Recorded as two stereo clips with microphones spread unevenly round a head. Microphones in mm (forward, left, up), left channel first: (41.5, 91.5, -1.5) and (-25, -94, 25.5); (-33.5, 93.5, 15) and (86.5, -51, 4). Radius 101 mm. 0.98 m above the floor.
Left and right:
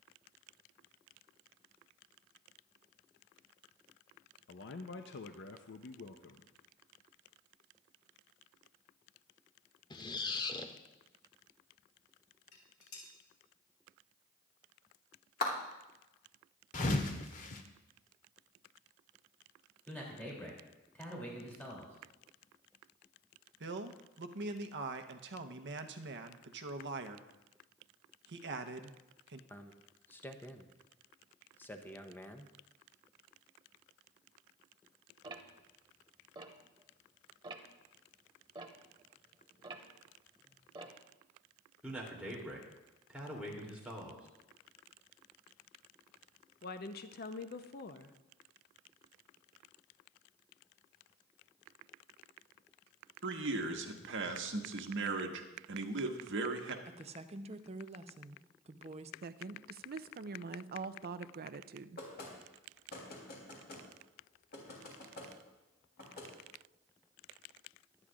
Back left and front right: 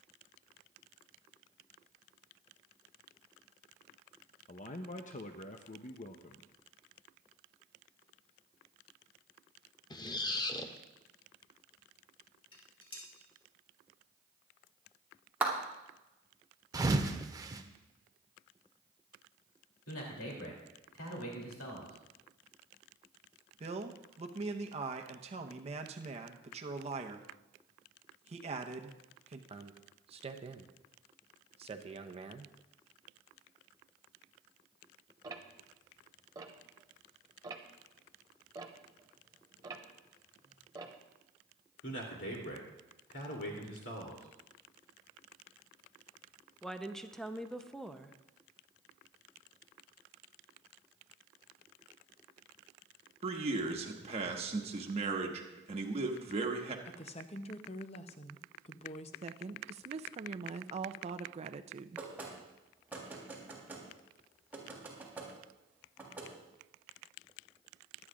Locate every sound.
4.5 s a man speaking: 80° left, 0.7 m
9.9 s a squeak: 125° left, 0.6 m
12.5 s dishes clattering: 70° left, 3.5 m
15.4 s a clap: 30° left, 2.5 m
16.7 s a thud: 20° left, 1.0 m
19.9 s a man speaking: 150° left, 3 m
23.6 s a man speaking: 95° right, 0.9 m
29.5 s a man speaking: 5° right, 0.9 m
35.2 s ticking: 105° right, 0.8 m
41.8 s a man speaking: 165° left, 3 m
46.6 s a woman speaking: 40° left, 0.8 m
53.2 s a man speaking: 100° right, 1.3 m
56.9 s a woman speaking: 170° right, 0.7 m
59.2 s a woman speaking: 85° right, 0.5 m
62.0 s knocking: 30° left, 3.5 m